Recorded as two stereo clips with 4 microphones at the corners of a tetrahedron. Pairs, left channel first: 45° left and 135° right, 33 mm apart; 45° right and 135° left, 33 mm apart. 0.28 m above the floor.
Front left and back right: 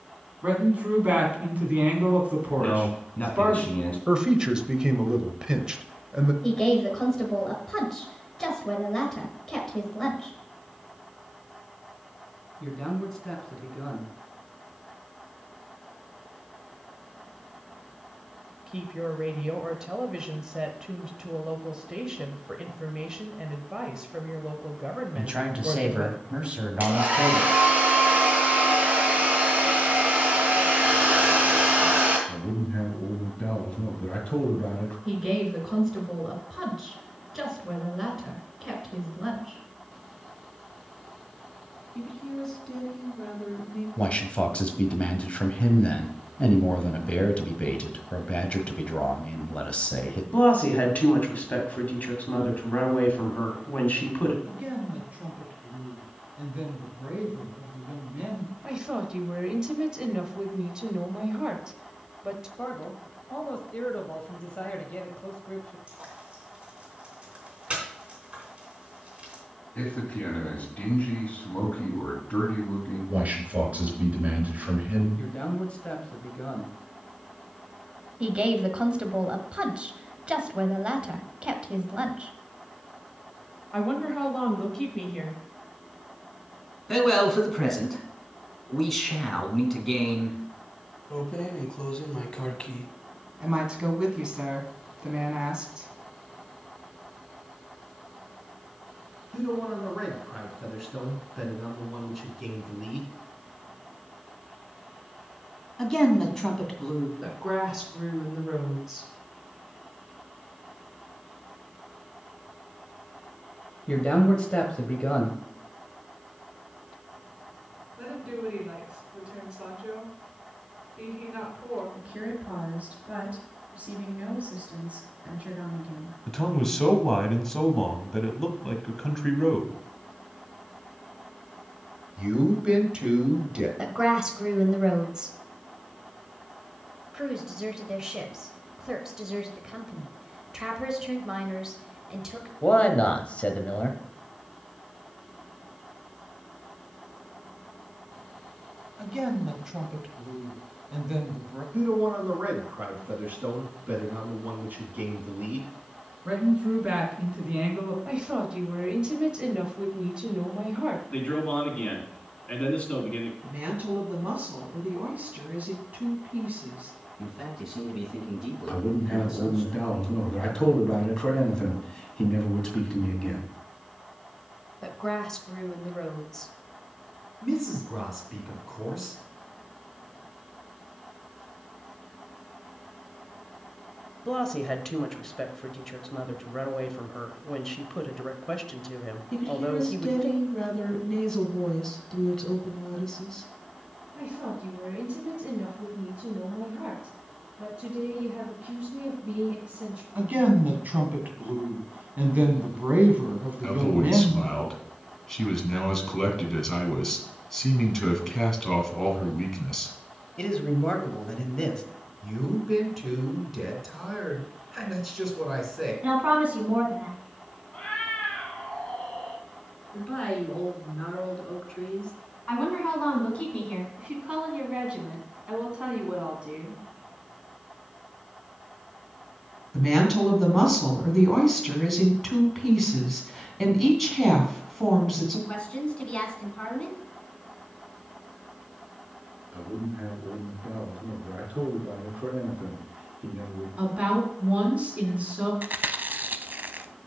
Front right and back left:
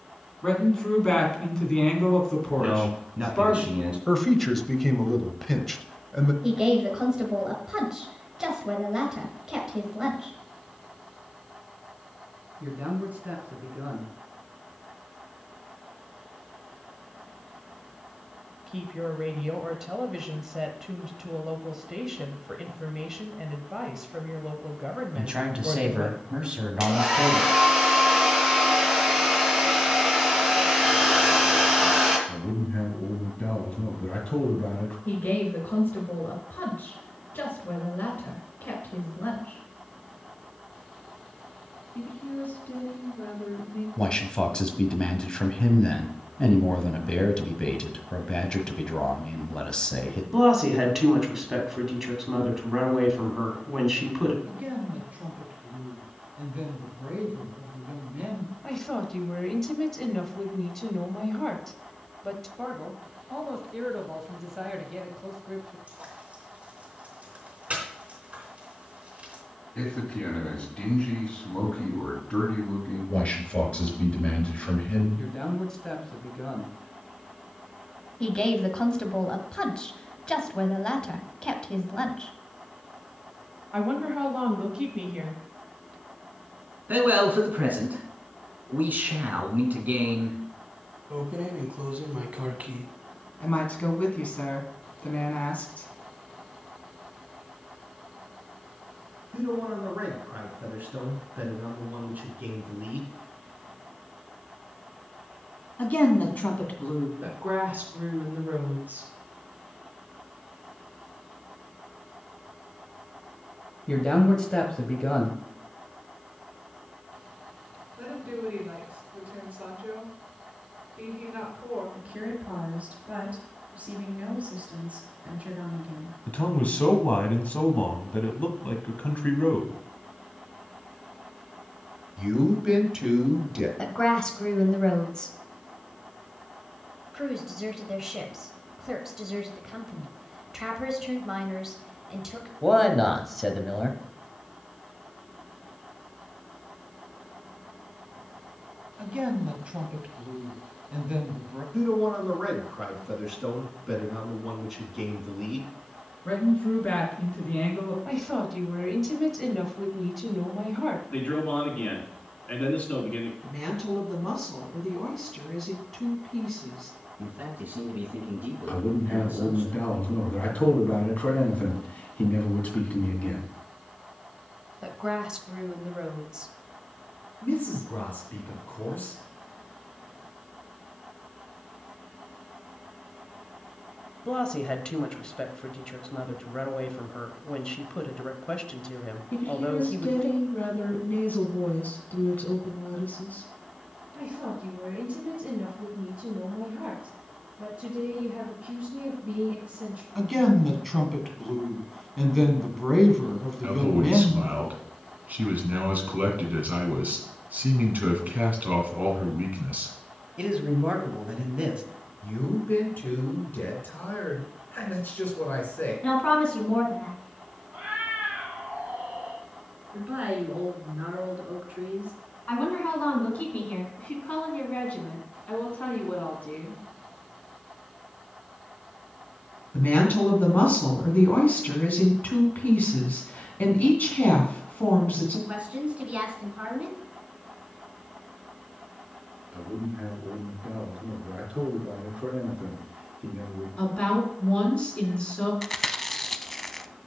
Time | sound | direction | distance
0.4 | a man speaking | 115° right | 3 m
2.6 | a man speaking | 85° left | 3 m
4.1 | a man speaking | 125° right | 0.9 m
6.4 | a woman speaking | 105° left | 1.4 m
12.6 | a man speaking | 125° left | 2.5 m
18.7 | a woman speaking | 170° right | 0.9 m
25.1 | a man speaking | straight behind | 1.7 m
26.8 | a hair dryer | 155° right | 3 m
32.3 | a man speaking | 5° left | 2.0 m
35.0 | a woman speaking | 55° right | 2.5 m
42.0 | a woman speaking | 40° right | 2.5 m
44.0 | a man speaking | 10° left | 1.4 m
50.3 | a woman speaking | 60° left | 2.5 m
54.5 | a woman speaking | 175° left | 4 m
58.6 | a woman speaking | 115° right | 1.2 m
62.6 | a man speaking | 60° left | 1.1 m
65.9 | frying | 170° left | 3.5 m
69.8 | a man speaking | 15° left | 2.5 m
73.1 | a man speaking | 95° right | 3.5 m
75.2 | a man speaking | 20° left | 2.0 m
78.2 | a woman speaking | 100° right | 1.2 m
83.7 | a woman speaking | 115° left | 1.3 m
86.9 | a man speaking | 130° left | 2 m
91.1 | keys jangling | 105° left | 1.2 m
93.4 | a woman speaking | 75° right | 1.9 m
99.3 | a man speaking | 140° left | 3.5 m
105.8 | a woman speaking | 30° right | 2.5 m
107.2 | a woman speaking | 145° left | 3 m
113.9 | a man speaking | 5° left | 1.1 m
118.0 | a woman speaking | 160° left | 3.5 m
121.9 | a woman speaking | 175° left | 4 m
126.3 | a man speaking | 30° right | 1.5 m
132.2 | a man speaking | 170° right | 1.6 m
133.8 | a woman speaking | 90° right | 1.4 m
137.1 | a woman speaking | 175° right | 1.1 m
142.6 | a man speaking | 45° left | 1.2 m
149.0 | a woman speaking | 160° left | 1.4 m
151.7 | a man speaking | 145° right | 2.5 m
156.2 | a man speaking | 90° right | 3 m
158.1 | a woman speaking | 135° right | 1.3 m
161.1 | a man speaking | 5° right | 3 m
163.4 | a woman speaking | 130° right | 2.5 m
167.2 | a man speaking | 150° left | 2.5 m
168.7 | a man speaking | 25° right | 2.5 m
174.8 | a woman speaking | 105° left | 1.2 m
177.4 | a man speaking | 50° right | 2.5 m
184.2 | a woman speaking | 25° right | 1.0 m
189.3 | a woman speaking | 30° right | 1.9 m
194.2 | a woman speaking | 170° left | 3 m
200.2 | a woman speaking | 135° right | 2 m
203.6 | a man speaking | 120° left | 2 m
210.4 | a man speaking | 100° left | 1.5 m
212.2 | a man speaking | 50° right | 2.5 m
216.0 | a woman speaking | 95° right | 3 m
217.7 | a cat meowing | 100° left | 3.5 m
219.9 | a woman speaking | 105° left | 3.5 m
222.5 | a woman speaking | 5° right | 3.5 m
224.0 | a woman speaking | 80° right | 3 m
229.7 | a woman speaking | 40° right | 3 m
235.5 | a woman speaking | 95° left | 2.5 m
239.5 | a man speaking | 175° right | 3 m
243.8 | a woman speaking | 95° right | 3.5 m
245.6 | chewing | 125° right | 0.6 m